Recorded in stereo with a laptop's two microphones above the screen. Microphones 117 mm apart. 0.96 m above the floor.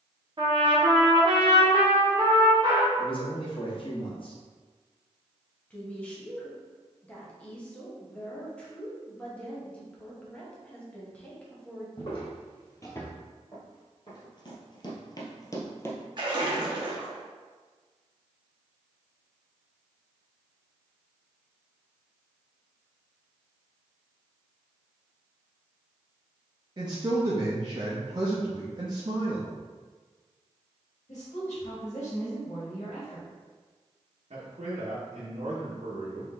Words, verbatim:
It was only for a few months. To be sure, that is so very true, but then the portrait has been taken for and still the men chatted pleasantly and smiled. This foolish proposition isn't worthy your effort. At Cuera in northern Peru,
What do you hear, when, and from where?
0.4 s a trumpet: 45° right (ahead or behind), 1.2 m
3.0 s a man speaking: 45° left (ahead or behind), 1.7 m
5.7 s a woman speaking: 10° left (ahead or behind), 1.0 m
12.0 s footsteps: 50° left (ahead or behind), 2.0 m; by 13.1 s 10° left (ahead or behind), 0.9 m
13.5 s running footsteps: 35° left (ahead or behind), 1.7 m; by 16.0 s 20° left (ahead or behind), 1.4 m
16.2 s a splash: 40° right (ahead or behind), 0.9 m
26.8 s a man speaking: 40° right (ahead or behind), 0.8 m
31.1 s a woman speaking: 70° left (ahead or behind), 1.6 m
34.3 s a man speaking: 60° right (ahead or behind), 1.0 m